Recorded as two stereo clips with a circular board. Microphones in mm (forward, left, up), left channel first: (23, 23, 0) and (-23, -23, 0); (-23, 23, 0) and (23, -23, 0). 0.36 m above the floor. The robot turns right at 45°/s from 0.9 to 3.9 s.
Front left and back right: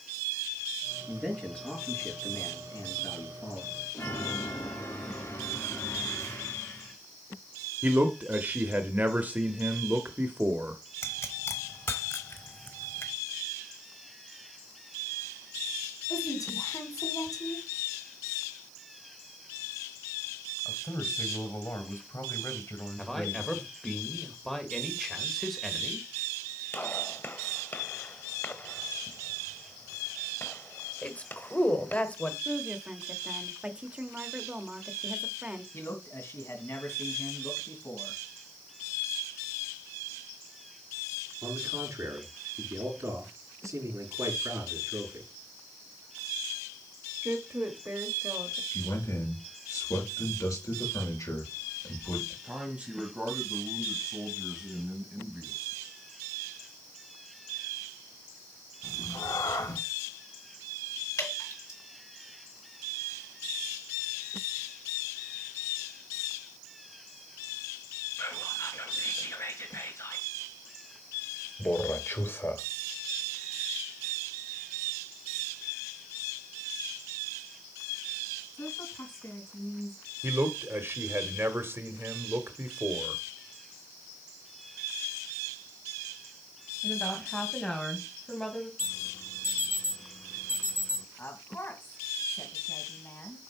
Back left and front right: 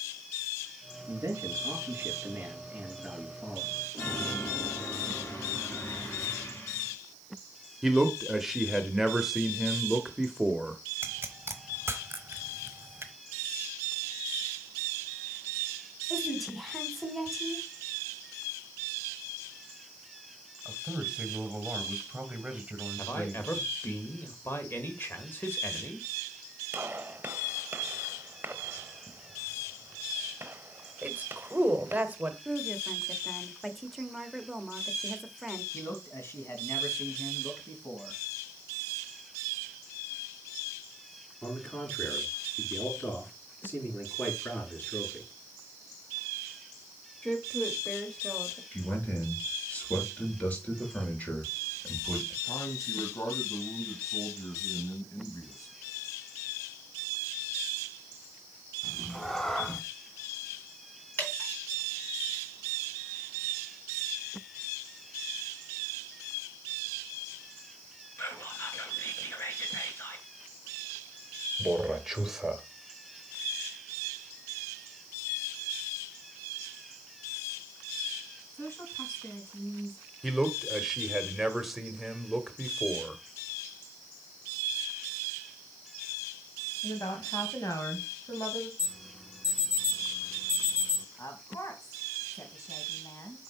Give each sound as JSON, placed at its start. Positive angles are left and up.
{"t": 1.1, "sound": "a man speaking", "azimuth_deg": -55, "distance_m": 4.5}
{"t": 3.9, "sound": "a chime", "azimuth_deg": 85, "distance_m": 4.0}
{"t": 7.8, "sound": "a man speaking", "azimuth_deg": -125, "distance_m": 0.9}
{"t": 11.0, "sound": "a pop", "azimuth_deg": 0, "distance_m": 1.0}
{"t": 16.1, "sound": "a woman speaking", "azimuth_deg": 45, "distance_m": 2.5}
{"t": 20.6, "sound": "a man speaking", "azimuth_deg": 30, "distance_m": 2.0}
{"t": 23.0, "sound": "a man speaking", "azimuth_deg": 125, "distance_m": 1.5}
{"t": 26.7, "sound": "a gunshot", "azimuth_deg": 5, "distance_m": 1.2}
{"t": 31.0, "sound": "a woman speaking", "azimuth_deg": -5, "distance_m": 1.2}
{"t": 32.5, "sound": "a woman speaking", "azimuth_deg": -135, "distance_m": 0.9}
{"t": 35.7, "sound": "a man speaking", "azimuth_deg": 85, "distance_m": 2.5}
{"t": 41.4, "sound": "a man speaking", "azimuth_deg": -170, "distance_m": 3.5}
{"t": 47.2, "sound": "a woman speaking", "azimuth_deg": -155, "distance_m": 1.2}
{"t": 48.7, "sound": "a man speaking", "azimuth_deg": 70, "distance_m": 4.5}
{"t": 52.4, "sound": "a man speaking", "azimuth_deg": 155, "distance_m": 1.8}
{"t": 58.8, "sound": "a cat meowing", "azimuth_deg": 55, "distance_m": 1.3}
{"t": 61.2, "sound": "dripping", "azimuth_deg": 80, "distance_m": 4.5}
{"t": 68.2, "sound": "whispering", "azimuth_deg": 80, "distance_m": 4.5}
{"t": 71.6, "sound": "a man speaking", "azimuth_deg": 30, "distance_m": 1.6}
{"t": 78.5, "sound": "a woman speaking", "azimuth_deg": 85, "distance_m": 4.0}
{"t": 80.2, "sound": "a man speaking", "azimuth_deg": -130, "distance_m": 1.3}
{"t": 86.8, "sound": "a woman speaking", "azimuth_deg": 120, "distance_m": 2.5}
{"t": 88.8, "sound": "an alarm", "azimuth_deg": 80, "distance_m": 5.5}
{"t": 91.2, "sound": "a woman speaking", "azimuth_deg": 95, "distance_m": 2.0}